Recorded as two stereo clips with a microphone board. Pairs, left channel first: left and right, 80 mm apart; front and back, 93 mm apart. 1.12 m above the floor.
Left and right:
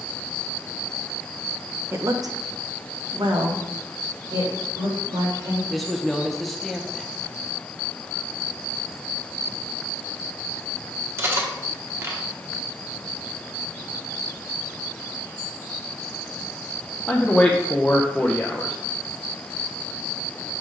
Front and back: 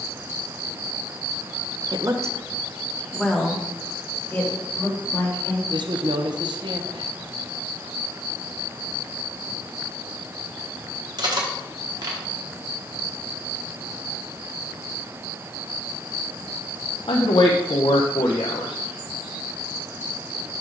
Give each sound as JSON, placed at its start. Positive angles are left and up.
{"t": 1.9, "sound": "a woman speaking", "azimuth_deg": -140, "distance_m": 0.7}
{"t": 5.7, "sound": "a man speaking", "azimuth_deg": 180, "distance_m": 0.8}
{"t": 11.2, "sound": "cutlery clinking", "azimuth_deg": -145, "distance_m": 1.1}
{"t": 17.1, "sound": "a man speaking", "azimuth_deg": 15, "distance_m": 0.6}